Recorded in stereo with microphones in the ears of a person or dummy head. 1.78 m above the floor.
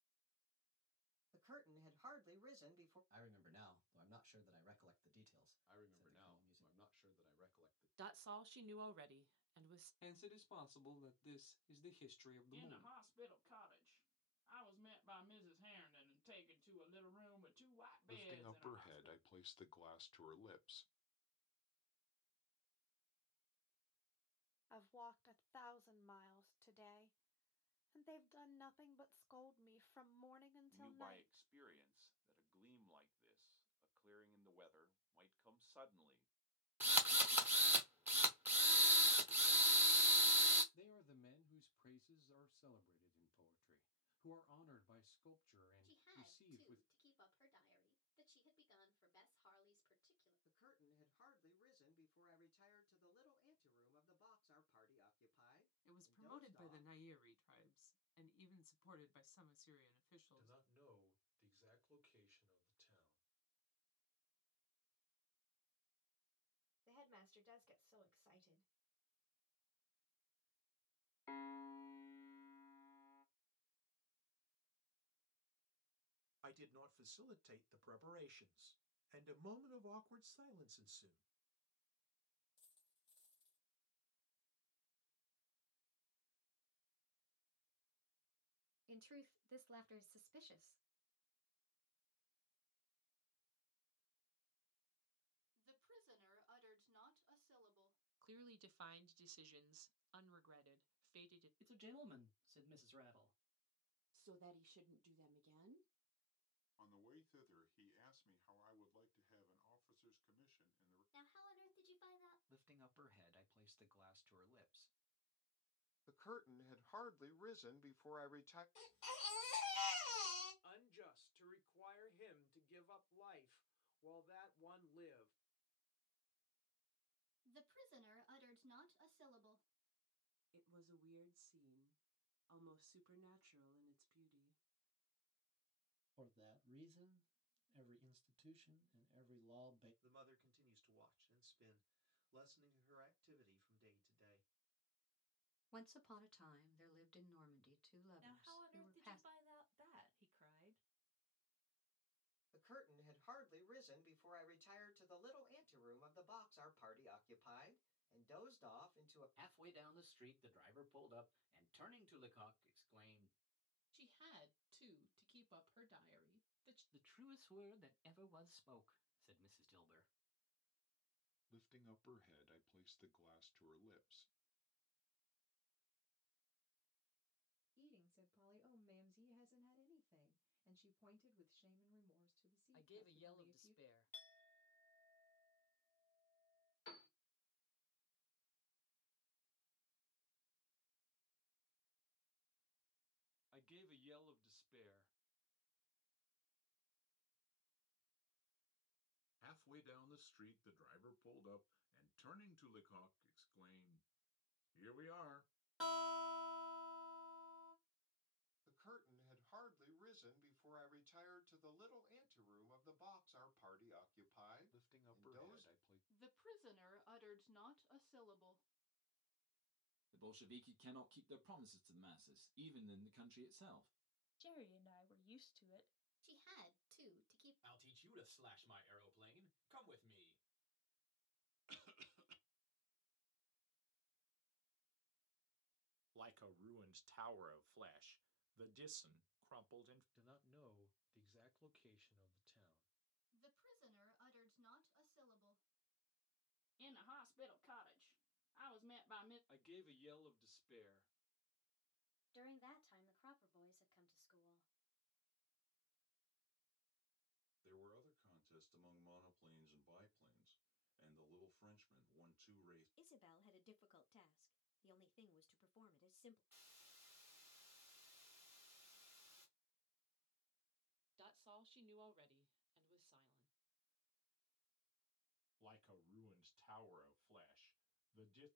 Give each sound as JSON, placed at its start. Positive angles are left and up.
{"t": 1.3, "sound": "a man speaking", "side_deg": -15, "distance_m": 1.8}
{"t": 3.1, "sound": "a man speaking", "side_deg": -40, "distance_m": 1.6}
{"t": 5.7, "sound": "a man speaking", "side_deg": 0, "distance_m": 1.0}
{"t": 8.0, "sound": "a woman speaking", "side_deg": -60, "distance_m": 0.6}
{"t": 10.0, "sound": "a man speaking", "side_deg": 35, "distance_m": 1.1}
{"t": 12.5, "sound": "a woman speaking", "side_deg": -5, "distance_m": 1.2}
{"t": 18.1, "sound": "a man speaking", "side_deg": 35, "distance_m": 0.5}
{"t": 24.7, "sound": "a woman speaking", "side_deg": 15, "distance_m": 0.6}
{"t": 30.7, "sound": "a man speaking", "side_deg": -10, "distance_m": 0.6}
{"t": 36.8, "sound": "a drill", "side_deg": -15, "distance_m": 0.9}
{"t": 40.7, "sound": "a man speaking", "side_deg": 50, "distance_m": 0.7}
{"t": 45.8, "sound": "a woman speaking", "side_deg": 25, "distance_m": 1.7}
{"t": 50.5, "sound": "a man speaking", "side_deg": 60, "distance_m": 1.7}
{"t": 55.9, "sound": "a woman speaking", "side_deg": 75, "distance_m": 1.1}
{"t": 60.4, "sound": "a man speaking", "side_deg": -5, "distance_m": 1.9}
{"t": 66.9, "sound": "a woman speaking", "side_deg": -5, "distance_m": 1.9}
{"t": 71.3, "sound": "a piano", "side_deg": 15, "distance_m": 0.5}
{"t": 76.4, "sound": "a man speaking", "side_deg": -60, "distance_m": 0.9}
{"t": 82.6, "sound": "a dropped coin", "side_deg": 25, "distance_m": 2.0}
{"t": 88.9, "sound": "a woman speaking", "side_deg": -55, "distance_m": 1.1}
{"t": 95.6, "sound": "a woman speaking", "side_deg": -65, "distance_m": 1.4}
{"t": 98.2, "sound": "a woman speaking", "side_deg": -80, "distance_m": 0.7}
{"t": 101.6, "sound": "a man speaking", "side_deg": -30, "distance_m": 1.2}
{"t": 104.1, "sound": "a woman speaking", "side_deg": -75, "distance_m": 0.6}
{"t": 106.8, "sound": "a man speaking", "side_deg": 55, "distance_m": 1.6}
{"t": 111.1, "sound": "a woman speaking", "side_deg": 30, "distance_m": 1.8}
{"t": 112.5, "sound": "a man speaking", "side_deg": -5, "distance_m": 0.7}
{"t": 116.1, "sound": "a man speaking", "side_deg": 20, "distance_m": 0.7}
{"t": 118.8, "sound": "a baby crying", "side_deg": 35, "distance_m": 2.0}
{"t": 120.6, "sound": "a woman speaking", "side_deg": 45, "distance_m": 0.8}
{"t": 127.5, "sound": "a woman speaking", "side_deg": -60, "distance_m": 1.4}
{"t": 130.5, "sound": "a woman speaking", "side_deg": -80, "distance_m": 0.8}
{"t": 136.2, "sound": "a man speaking", "side_deg": -35, "distance_m": 1.0}
{"t": 140.0, "sound": "a man speaking", "side_deg": -60, "distance_m": 1.2}
{"t": 145.7, "sound": "a woman speaking", "side_deg": 5, "distance_m": 1.5}
{"t": 148.2, "sound": "a woman speaking", "side_deg": -35, "distance_m": 1.0}
{"t": 152.5, "sound": "a man speaking", "side_deg": 15, "distance_m": 1.9}
{"t": 159.4, "sound": "a man speaking", "side_deg": -30, "distance_m": 1.4}
{"t": 163.9, "sound": "a woman speaking", "side_deg": -25, "distance_m": 1.0}
{"t": 166.9, "sound": "a man speaking", "side_deg": 0, "distance_m": 0.6}
{"t": 171.5, "sound": "a man speaking", "side_deg": 0, "distance_m": 0.6}
{"t": 177.8, "sound": "a woman speaking", "side_deg": -10, "distance_m": 1.2}
{"t": 182.7, "sound": "a man speaking", "side_deg": 70, "distance_m": 0.9}
{"t": 184.1, "sound": "a clink", "side_deg": 10, "distance_m": 0.8}
{"t": 186.8, "sound": "a piano", "side_deg": 25, "distance_m": 2.0}
{"t": 193.5, "sound": "a man speaking", "side_deg": 0, "distance_m": 0.7}
{"t": 199.4, "sound": "a man speaking", "side_deg": 65, "distance_m": 1.5}
{"t": 205.8, "sound": "a guitar", "side_deg": 0, "distance_m": 1.4}
{"t": 208.7, "sound": "a man speaking", "side_deg": -5, "distance_m": 2.0}
{"t": 214.7, "sound": "a man speaking", "side_deg": 20, "distance_m": 0.5}
{"t": 216.1, "sound": "a woman speaking", "side_deg": 5, "distance_m": 0.8}
{"t": 220.1, "sound": "a man speaking", "side_deg": -55, "distance_m": 0.7}
{"t": 224.4, "sound": "a woman speaking", "side_deg": 25, "distance_m": 0.8}
{"t": 226.2, "sound": "a woman speaking", "side_deg": -55, "distance_m": 1.0}
{"t": 227.6, "sound": "a man speaking", "side_deg": -25, "distance_m": 1.4}
{"t": 231.7, "sound": "a cough", "side_deg": -85, "distance_m": 0.9}
{"t": 236.2, "sound": "a man speaking", "side_deg": -65, "distance_m": 0.6}
{"t": 240.2, "sound": "a man speaking", "side_deg": 0, "distance_m": 0.5}
{"t": 243.3, "sound": "a woman speaking", "side_deg": -75, "distance_m": 1.8}
{"t": 246.8, "sound": "a woman speaking", "side_deg": 5, "distance_m": 1.6}
{"t": 249.5, "sound": "a man speaking", "side_deg": 5, "distance_m": 1.6}
{"t": 252.3, "sound": "a woman speaking", "side_deg": 30, "distance_m": 1.4}
{"t": 257.6, "sound": "a man speaking", "side_deg": -45, "distance_m": 1.3}
{"t": 263.0, "sound": "a woman speaking", "side_deg": 35, "distance_m": 0.5}
{"t": 266.5, "sound": "a hiss", "side_deg": -5, "distance_m": 1.8}
{"t": 271.2, "sound": "a woman speaking", "side_deg": -35, "distance_m": 0.8}
{"t": 275.6, "sound": "a man speaking", "side_deg": -30, "distance_m": 1.7}